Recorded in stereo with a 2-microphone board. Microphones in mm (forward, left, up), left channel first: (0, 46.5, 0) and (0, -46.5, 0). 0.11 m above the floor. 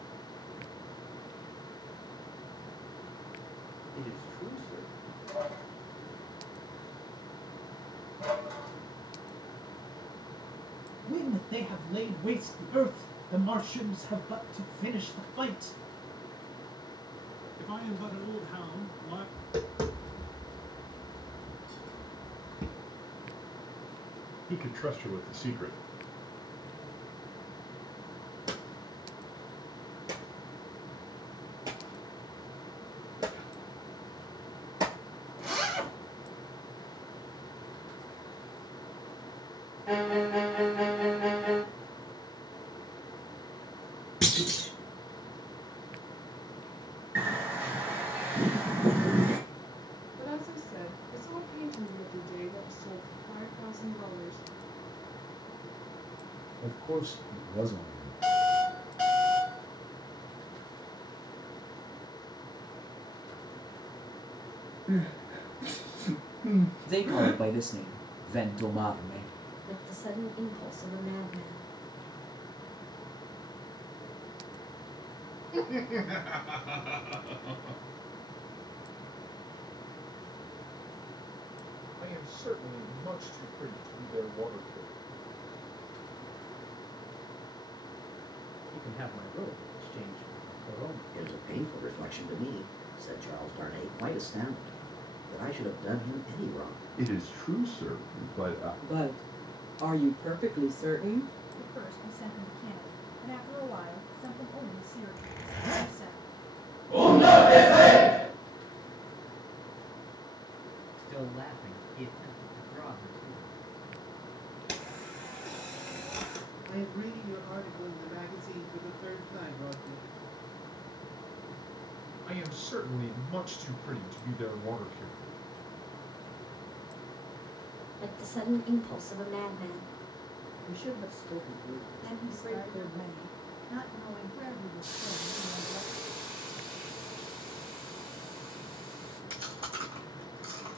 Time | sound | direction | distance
4.0 | a man speaking | 10° left (ahead or behind) | 1.1 m
5.3 | dishes clattering | 35° right (ahead or behind) | 2 m
11.1 | a man speaking | 55° right (ahead or behind) | 2 m
17.6 | a man speaking | 30° left (ahead or behind) | 1.2 m
19.4 | tapping | 35° right (ahead or behind) | 1.8 m
24.5 | a man speaking | 5° left (ahead or behind) | 1.6 m
28.5 | hammering | 40° right (ahead or behind) | 1.0 m
35.4 | a zipper | 10° right (ahead or behind) | 1.2 m
39.9 | a violin | centre (ahead or behind) | 1.0 m
44.2 | a clunk | 5° left (ahead or behind) | 0.8 m
47.1 | a bird | 15° right (ahead or behind) | 1.6 m
50.2 | a woman speaking | 25° left (ahead or behind) | 1.1 m
56.6 | a man speaking | 35° right (ahead or behind) | 1.5 m
58.2 | an alarm | 10° left (ahead or behind) | 1.5 m
64.9 | crying | 30° right (ahead or behind) | 1.0 m
66.9 | a man speaking | 15° right (ahead or behind) | 1.9 m
69.7 | a woman speaking | 15° right (ahead or behind) | 1.1 m
75.5 | laughter | 5° right (ahead or behind) | 1.4 m
82.0 | a man speaking | 45° right (ahead or behind) | 2.5 m
88.7 | a man speaking | 15° left (ahead or behind) | 1.1 m
91.1 | a man speaking | 30° right (ahead or behind) | 1.7 m
97.0 | a man speaking | 5° right (ahead or behind) | 1.2 m
98.8 | a woman speaking | 35° right (ahead or behind) | 2.5 m
101.6 | a woman speaking | 30° right (ahead or behind) | 2.5 m
105.2 | a zipper | 30° left (ahead or behind) | 0.8 m
106.9 | a shout | 30° left (ahead or behind) | 1.5 m
111.0 | a man speaking | 5° right (ahead or behind) | 1.3 m
114.7 | a camera shutter | 10° left (ahead or behind) | 1.2 m
116.7 | a man speaking | 35° right (ahead or behind) | 1.7 m
122.3 | a man speaking | centre (ahead or behind) | 1.4 m
128.0 | a woman speaking | 10° left (ahead or behind) | 1.4 m
130.7 | a man speaking | 25° right (ahead or behind) | 1.2 m
132.0 | a woman speaking | 5° right (ahead or behind) | 1.1 m
134.8 | a hiss | 20° right (ahead or behind) | 1.9 m
139.3 | chewing | 80° right | 1.0 m